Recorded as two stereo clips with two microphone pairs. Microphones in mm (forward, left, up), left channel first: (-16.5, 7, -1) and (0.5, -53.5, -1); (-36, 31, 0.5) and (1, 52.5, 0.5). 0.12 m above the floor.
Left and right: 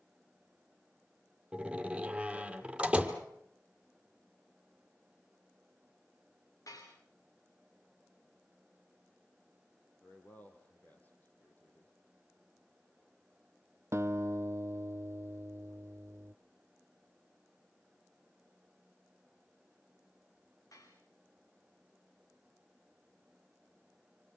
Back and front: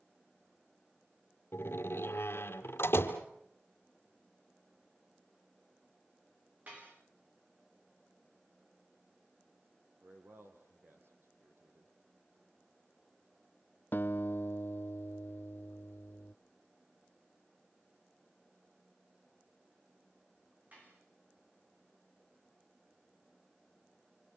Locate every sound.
1.5 s a door slam: 145° right, 2.5 m
6.7 s dishes clattering: 80° left, 8.5 m
10.0 s a man speaking: 45° left, 4 m
13.9 s a guitar: 115° right, 0.9 m
20.7 s dishes clattering: 80° left, 6 m